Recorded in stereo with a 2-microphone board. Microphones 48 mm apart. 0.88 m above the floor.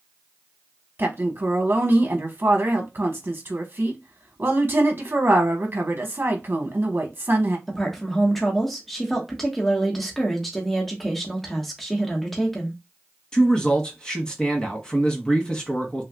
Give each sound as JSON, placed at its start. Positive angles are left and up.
{"t": 1.0, "sound": "a woman speaking", "side_deg": -45, "distance_m": 1.0}
{"t": 7.7, "sound": "a woman speaking", "side_deg": 5, "distance_m": 1.0}
{"t": 13.3, "sound": "a man speaking", "side_deg": 15, "distance_m": 1.1}